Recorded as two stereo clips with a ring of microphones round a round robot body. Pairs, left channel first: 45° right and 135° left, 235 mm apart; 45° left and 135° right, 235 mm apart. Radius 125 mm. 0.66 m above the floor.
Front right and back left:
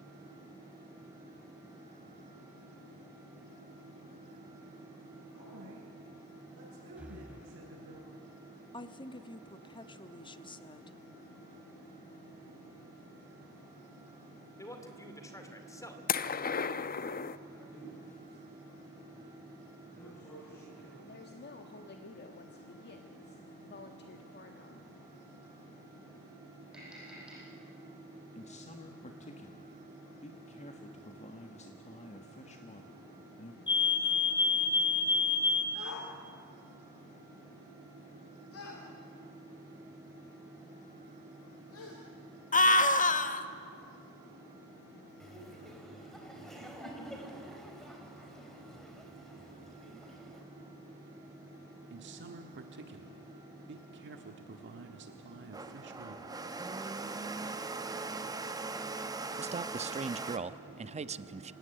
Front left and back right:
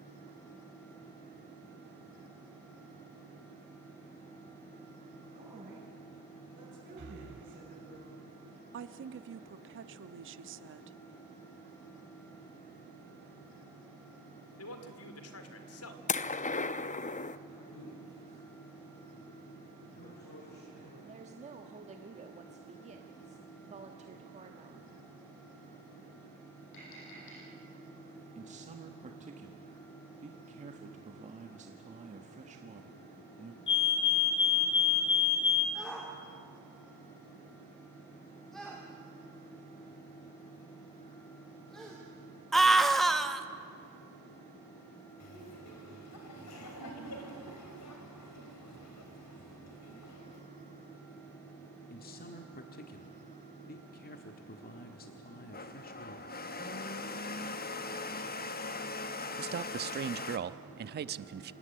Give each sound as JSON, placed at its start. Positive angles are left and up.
{"t": 5.3, "sound": "a woman speaking", "azimuth_deg": 165, "distance_m": 8.5}
{"t": 7.0, "sound": "breathing", "azimuth_deg": -140, "distance_m": 0.8}
{"t": 8.7, "sound": "a woman speaking", "azimuth_deg": -110, "distance_m": 1.0}
{"t": 14.6, "sound": "a man speaking", "azimuth_deg": 30, "distance_m": 2.5}
{"t": 16.1, "sound": "a gunshot", "azimuth_deg": -5, "distance_m": 0.6}
{"t": 17.5, "sound": "a man speaking", "azimuth_deg": 35, "distance_m": 9.5}
{"t": 21.0, "sound": "a woman speaking", "azimuth_deg": -80, "distance_m": 1.2}
{"t": 26.7, "sound": "tapping", "azimuth_deg": 50, "distance_m": 9.0}
{"t": 28.4, "sound": "a man speaking", "azimuth_deg": -90, "distance_m": 1.3}
{"t": 33.7, "sound": "a fire alarm", "azimuth_deg": 20, "distance_m": 3.5}
{"t": 35.8, "sound": "a shout", "azimuth_deg": -45, "distance_m": 2.5}
{"t": 42.5, "sound": "a scream", "azimuth_deg": -45, "distance_m": 1.3}
{"t": 45.2, "sound": "laughter", "azimuth_deg": 45, "distance_m": 4.0}
{"t": 51.9, "sound": "a man speaking", "azimuth_deg": 95, "distance_m": 1.2}
{"t": 55.5, "sound": "a blender", "azimuth_deg": 65, "distance_m": 1.1}
{"t": 59.4, "sound": "a man speaking", "azimuth_deg": -170, "distance_m": 0.7}